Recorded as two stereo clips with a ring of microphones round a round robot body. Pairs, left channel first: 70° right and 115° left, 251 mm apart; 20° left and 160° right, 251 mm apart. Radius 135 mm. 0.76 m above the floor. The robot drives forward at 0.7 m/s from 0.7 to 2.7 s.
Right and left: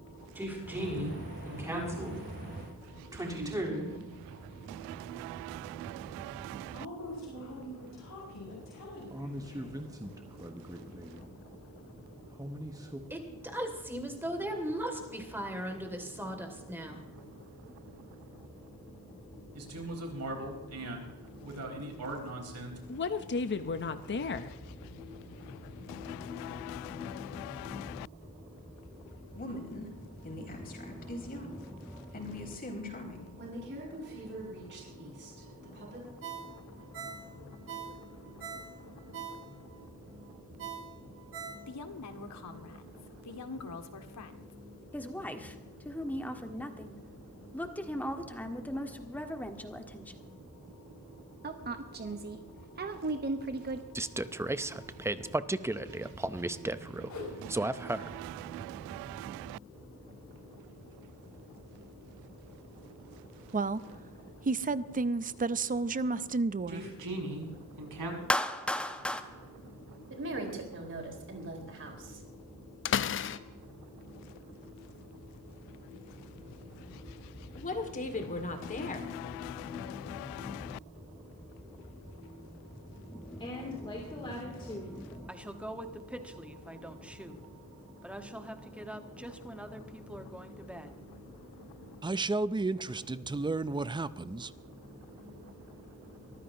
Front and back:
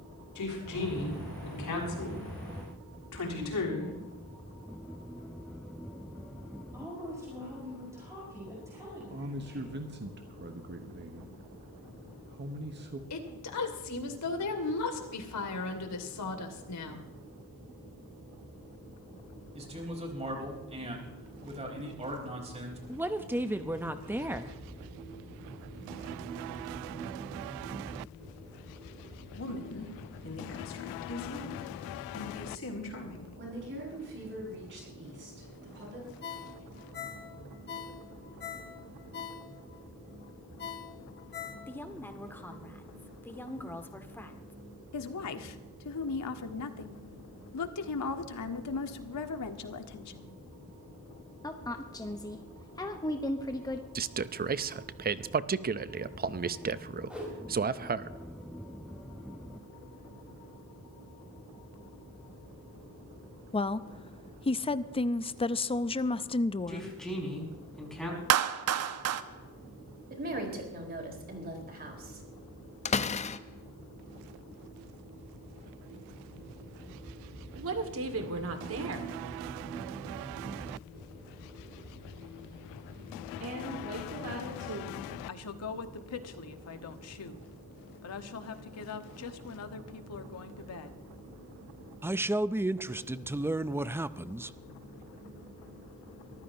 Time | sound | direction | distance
0.3 | a woman speaking | 30° left | 7.5 m
6.7 | a woman speaking | 80° right | 5 m
9.1 | a man speaking | 175° right | 1.2 m
13.1 | a woman speaking | 30° left | 2.5 m
19.6 | a man speaking | 135° left | 4 m
22.9 | a woman speaking | 80° right | 0.8 m
29.4 | a woman speaking | 15° right | 4.5 m
33.4 | a woman speaking | 160° left | 6.5 m
36.2 | a ringtone | 70° left | 3 m
41.7 | a woman speaking | 60° right | 1.8 m
44.9 | a woman speaking | 15° left | 1.5 m
51.4 | a woman speaking | 90° left | 1.1 m
54.0 | a man speaking | 175° right | 0.7 m
57.1 | a whoosh | 70° right | 5 m
63.5 | a woman speaking | 80° left | 0.6 m
66.7 | a woman speaking | 110° left | 5.5 m
68.3 | a clap | 155° right | 0.8 m
70.1 | a woman speaking | 150° left | 4.5 m
72.8 | a door slam | 35° right | 0.6 m
77.5 | a woman speaking | 125° right | 2 m
83.4 | a woman speaking | 135° right | 3 m
85.3 | a woman speaking | 25° left | 1.4 m
92.0 | a man speaking | 140° left | 0.5 m